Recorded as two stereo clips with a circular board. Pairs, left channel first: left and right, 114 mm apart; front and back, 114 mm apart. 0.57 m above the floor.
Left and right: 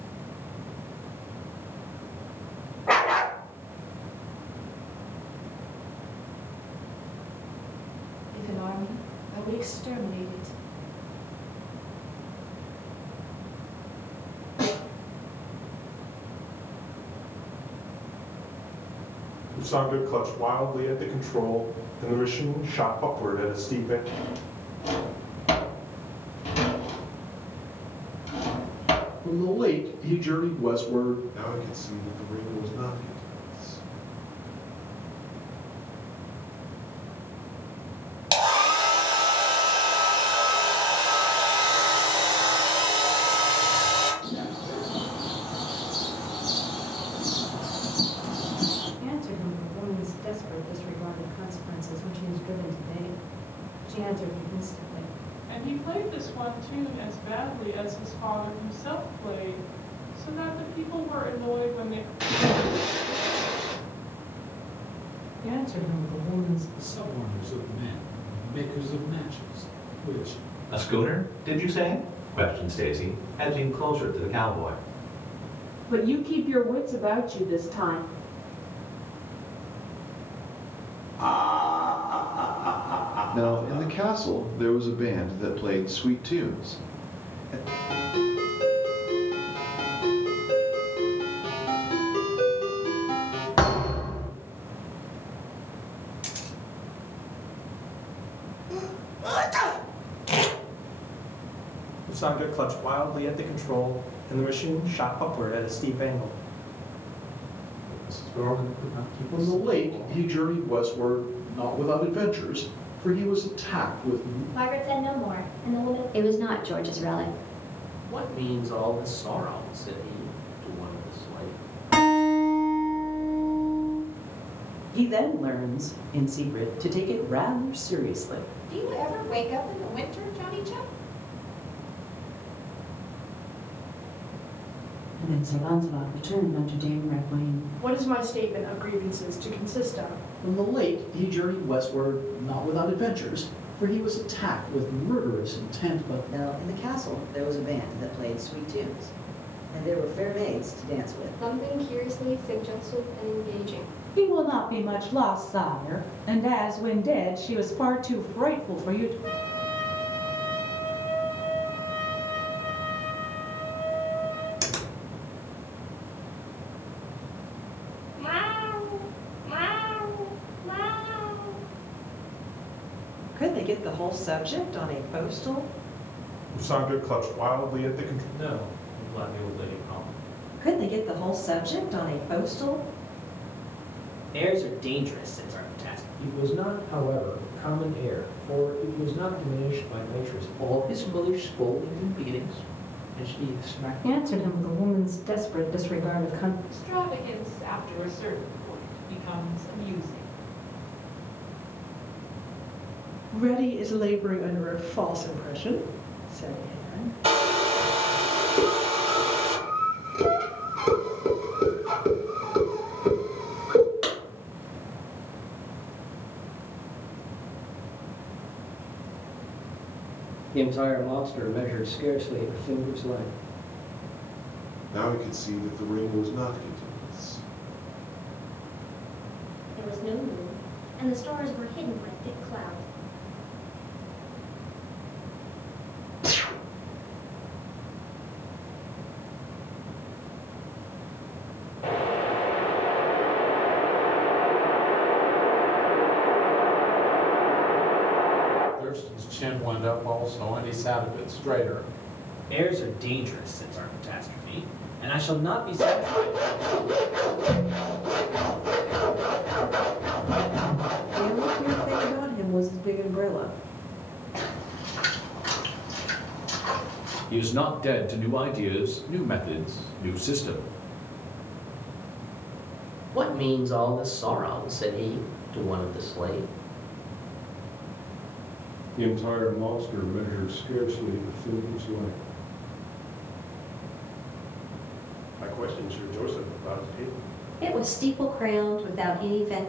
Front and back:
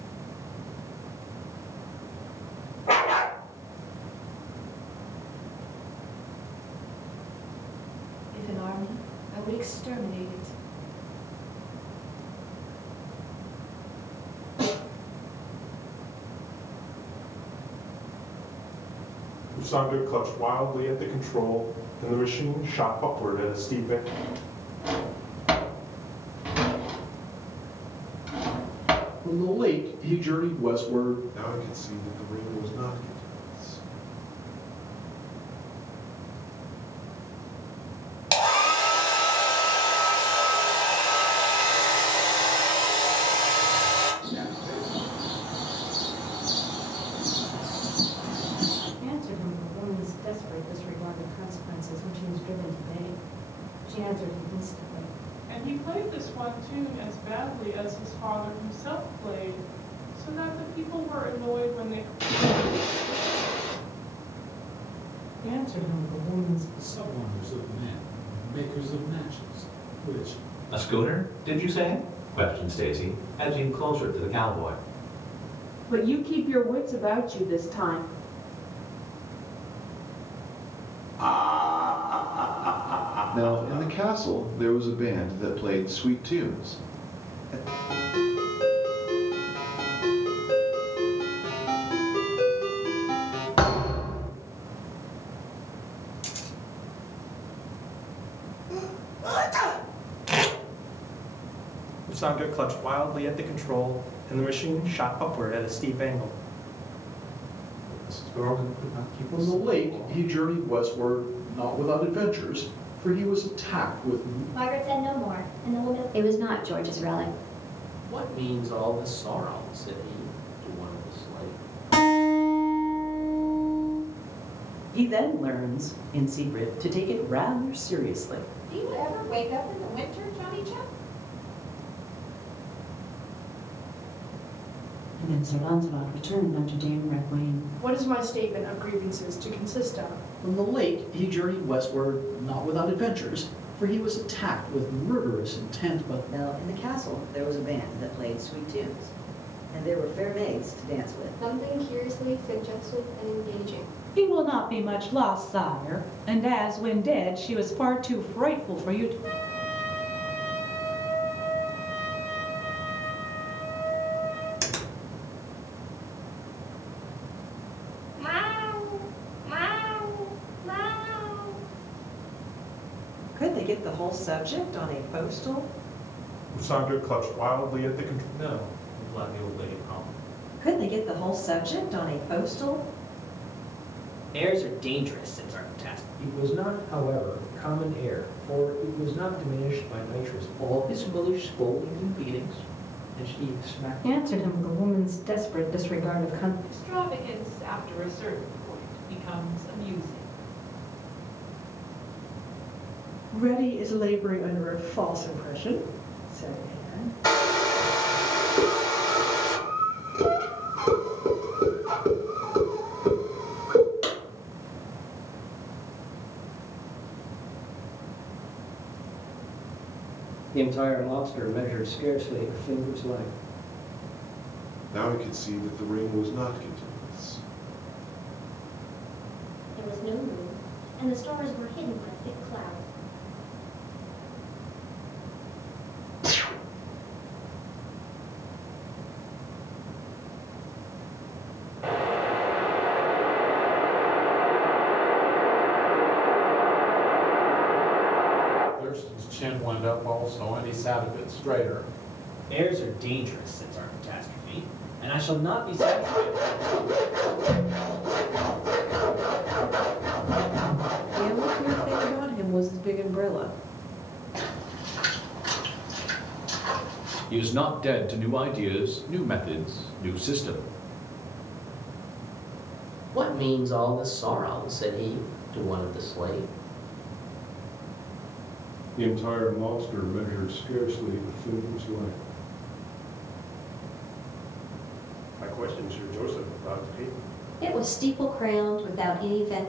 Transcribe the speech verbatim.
If an army, I would exterminate it. Usanga clutched wildly at the control, and the machine shot upward at a steep angle. From the lake, he journeyed westward. Now I could see that the ring was not continuous. Answered him, the woman's desperate disregard of consequences when she was driven to begging. She answered him instantly. And he played this one tune as badly as his father himself played, so that the people were annoyed when they answered him with a woman's subliners of men, makers of matches, which... A schooner, did you say? Questioned Stacy, edging closer to the cowboy. But you keep your wits about you this time. Now, in the castle, there was a band that played sweet tunes. Usanga clutched wildly at the control, and the machine shot upward at a steep angle. The storm could not keep From the lake, he journeyed westward, not without adventures, for he was attacked with... Margaret said no more, and the woman... It was not George's relic. What means all this sorrow, said he to one of his slaves. He then learns, in secret, to take it rather seriously. Do you ever wake up in the winter, Johnny Chuck? And then Sir Lancelot returned unto Dame Redwayne. What is my statement of grievances to consist of? From the lake, he journeyed westward, not without adventures, for he was attacked with murderous intent, but... Now, in the castle, there was a band that played sweet tunes, and there were fair maids to dance with. Something curiously suggestive and engaging. He will not be much lost, sire, and as, when dead, she was far too frightful for you to... Could they get the whole subject on a postal? Usanga clutched wildly at the control. No, replied the old lady calmly. Could they get the whole subject on a postal? Airs are dangerous, said Zarpatas. It was not, however, common air, for it was not diminished by nitrous. All his mother's scoldings and beatings, and she smacked... Answered him with a woman's desperate disregard of con... Extravagance, after a certain point, becomes amusing. Reddy is laboring under a false impression, said Anne. The entire monster measured scarcely a finger's length. Now I could see that the ring was not continuous. There was no moon, and the stars were hidden by thick clouds. Thurston's chin went up also, and he sat a bit straighter. Airs are dangerous, said Zarpatastrophe, and I shall not be satisfied. The only clear thing about him was his big umbrella. He is not dead to new ideas, new methods, new system. What means all this sorrow, said he to one of the slaves. The entire monster measured scarcely a finger's length. I questioned Sir Joseph about his paper. It was steeple crowned without any vent.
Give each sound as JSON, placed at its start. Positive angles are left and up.
{"t": 2.9, "sound": "a dog barking", "azimuth_deg": 10, "distance_m": 0.6}
{"t": 8.3, "sound": "a woman speaking", "azimuth_deg": 120, "distance_m": 1.6}
{"t": 14.6, "sound": "a snare drum", "azimuth_deg": 145, "distance_m": 1.5}
{"t": 19.6, "sound": "a man speaking", "azimuth_deg": 15, "distance_m": 1.5}
{"t": 24.1, "sound": "a drawer", "azimuth_deg": 105, "distance_m": 1.0}
{"t": 29.2, "sound": "a man speaking", "azimuth_deg": 125, "distance_m": 1.2}
{"t": 31.3, "sound": "a man speaking", "azimuth_deg": 30, "distance_m": 1.1}
{"t": 38.3, "sound": "a hair dryer", "azimuth_deg": -45, "distance_m": 0.6}
{"t": 44.2, "sound": "a bird", "azimuth_deg": 135, "distance_m": 1.0}
{"t": 49.0, "sound": "a woman speaking", "azimuth_deg": -160, "distance_m": 0.9}
{"t": 55.5, "sound": "a woman speaking", "azimuth_deg": 135, "distance_m": 2.0}
{"t": 62.2, "sound": "a splash", "azimuth_deg": -5, "distance_m": 1.3}
{"t": 65.4, "sound": "a woman speaking", "azimuth_deg": 0, "distance_m": 1.8}
{"t": 66.8, "sound": "a man speaking", "azimuth_deg": 160, "distance_m": 1.7}
{"t": 70.7, "sound": "a man speaking", "azimuth_deg": -15, "distance_m": 1.7}
{"t": 75.9, "sound": "a woman speaking", "azimuth_deg": -35, "distance_m": 1.0}
{"t": 81.2, "sound": "laughter", "azimuth_deg": 65, "distance_m": 0.6}
{"t": 83.3, "sound": "a man speaking", "azimuth_deg": 145, "distance_m": 0.6}
{"t": 87.7, "sound": "a ringtone", "azimuth_deg": 55, "distance_m": 0.9}
{"t": 93.6, "sound": "a thud", "azimuth_deg": 35, "distance_m": 1.5}
{"t": 96.2, "sound": "a camera shutter", "azimuth_deg": -15, "distance_m": 0.6}
{"t": 98.7, "sound": "a sneeze", "azimuth_deg": -5, "distance_m": 0.6}
{"t": 100.3, "sound": "tape being pulled", "azimuth_deg": 95, "distance_m": 0.5}
{"t": 102.1, "sound": "a man speaking", "azimuth_deg": 100, "distance_m": 0.7}
{"t": 107.9, "sound": "a man speaking", "azimuth_deg": 95, "distance_m": 1.5}
{"t": 109.3, "sound": "a man speaking", "azimuth_deg": 140, "distance_m": 1.1}
{"t": 114.5, "sound": "a woman speaking", "azimuth_deg": 150, "distance_m": 1.4}
{"t": 116.1, "sound": "a woman speaking", "azimuth_deg": 145, "distance_m": 0.7}
{"t": 118.1, "sound": "a man speaking", "azimuth_deg": 155, "distance_m": 1.0}
{"t": 121.9, "sound": "a guitar", "azimuth_deg": -15, "distance_m": 1.8}
{"t": 124.9, "sound": "a woman speaking", "azimuth_deg": -130, "distance_m": 0.8}
{"t": 128.7, "sound": "a woman speaking", "azimuth_deg": 180, "distance_m": 1.2}
{"t": 135.2, "sound": "a woman speaking", "azimuth_deg": 20, "distance_m": 1.6}
{"t": 137.8, "sound": "a woman speaking", "azimuth_deg": -150, "distance_m": 0.8}
{"t": 140.4, "sound": "a man speaking", "azimuth_deg": 85, "distance_m": 0.8}
{"t": 146.3, "sound": "a man speaking", "azimuth_deg": -125, "distance_m": 0.7}
{"t": 151.4, "sound": "a woman speaking", "azimuth_deg": -170, "distance_m": 1.0}
{"t": 154.2, "sound": "a woman speaking", "azimuth_deg": 80, "distance_m": 0.7}
{"t": 159.2, "sound": "a trumpet", "azimuth_deg": 40, "distance_m": 1.5}
{"t": 164.6, "sound": "a finger snap", "azimuth_deg": -125, "distance_m": 0.8}
{"t": 168.2, "sound": "a cat meowing", "azimuth_deg": 85, "distance_m": 0.8}
{"t": 173.3, "sound": "a woman speaking", "azimuth_deg": -155, "distance_m": 0.7}
{"t": 176.5, "sound": "a man speaking", "azimuth_deg": -45, "distance_m": 0.9}
{"t": 178.3, "sound": "a man speaking", "azimuth_deg": 55, "distance_m": 1.8}
{"t": 180.5, "sound": "a woman speaking", "azimuth_deg": 40, "distance_m": 1.0}
{"t": 184.3, "sound": "a man speaking", "azimuth_deg": -105, "distance_m": 0.7}
{"t": 186.2, "sound": "a man speaking", "azimuth_deg": 80, "distance_m": 1.4}
{"t": 190.6, "sound": "a man speaking", "azimuth_deg": 5, "distance_m": 0.9}
{"t": 194.0, "sound": "a woman speaking", "azimuth_deg": 50, "distance_m": 1.0}
{"t": 196.6, "sound": "a woman speaking", "azimuth_deg": 120, "distance_m": 1.5}
{"t": 203.3, "sound": "a woman speaking", "azimuth_deg": -5, "distance_m": 0.6}
{"t": 207.2, "sound": "a hair dryer", "azimuth_deg": -55, "distance_m": 0.5}
{"t": 208.6, "sound": "a scream", "azimuth_deg": 175, "distance_m": 0.9}
{"t": 214.0, "sound": "a clap", "azimuth_deg": -5, "distance_m": 1.6}
{"t": 220.5, "sound": "a man speaking", "azimuth_deg": 25, "distance_m": 0.6}
{"t": 224.9, "sound": "a man speaking", "azimuth_deg": 70, "distance_m": 0.8}
{"t": 229.8, "sound": "a woman speaking", "azimuth_deg": -5, "distance_m": 1.7}
{"t": 236.2, "sound": "a gunshot", "azimuth_deg": -145, "distance_m": 1.4}
{"t": 241.8, "sound": "a whoosh", "azimuth_deg": 105, "distance_m": 1.0}
{"t": 248.8, "sound": "a man speaking", "azimuth_deg": 60, "distance_m": 1.4}
{"t": 252.5, "sound": "a man speaking", "azimuth_deg": 150, "distance_m": 1.9}
{"t": 255.8, "sound": "scissors", "azimuth_deg": -160, "distance_m": 0.8}
{"t": 261.1, "sound": "a woman speaking", "azimuth_deg": 105, "distance_m": 0.6}
{"t": 264.3, "sound": "a splash", "azimuth_deg": 150, "distance_m": 1.2}
{"t": 267.3, "sound": "a man speaking", "azimuth_deg": 120, "distance_m": 0.6}
{"t": 273.1, "sound": "a man speaking", "azimuth_deg": -165, "distance_m": 0.9}
{"t": 279.0, "sound": "a man speaking", "azimuth_deg": 50, "distance_m": 1.0}
{"t": 285.4, "sound": "a man speaking", "azimuth_deg": 140, "distance_m": 0.8}
{"t": 287.6, "sound": "a woman speaking", "azimuth_deg": -20, "distance_m": 0.7}